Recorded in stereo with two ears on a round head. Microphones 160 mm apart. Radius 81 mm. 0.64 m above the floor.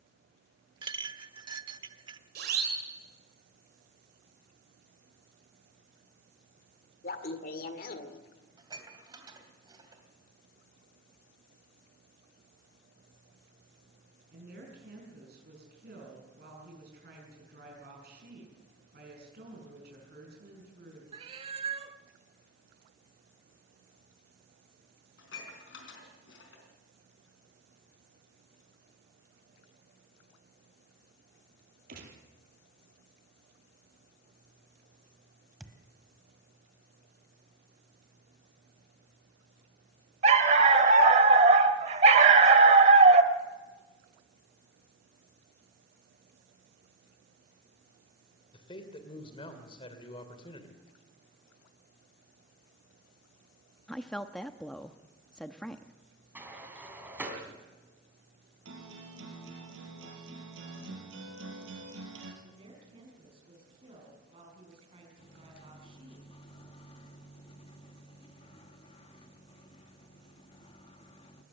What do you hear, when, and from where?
0.8 s a clink: 25° right (ahead or behind), 0.8 m
2.4 s a siren: 65° right (ahead or behind), 4 m
7.0 s laughter: 55° left (ahead or behind), 1.9 m
8.6 s dishes clattering: 25° right (ahead or behind), 3 m
14.3 s a woman speaking: 60° right (ahead or behind), 6 m
21.1 s a cat meowing: 30° right (ahead or behind), 0.9 m
25.2 s dishes clattering: 85° left, 4 m
31.9 s a gunshot: 50° right (ahead or behind), 2.5 m
35.6 s a thud: 5° right (ahead or behind), 1.5 m
40.2 s a dog barking: 40° right (ahead or behind), 1.1 m
48.5 s a man speaking: 30° left (ahead or behind), 2.5 m
53.9 s a woman speaking: 5° left (ahead or behind), 0.6 m
56.4 s a sliding door: 10° right (ahead or behind), 3 m
58.6 s a guitar: 85° right, 4 m
62.4 s a woman speaking: 30° right (ahead or behind), 6 m
65.2 s a microwave: 30° left (ahead or behind), 1.0 m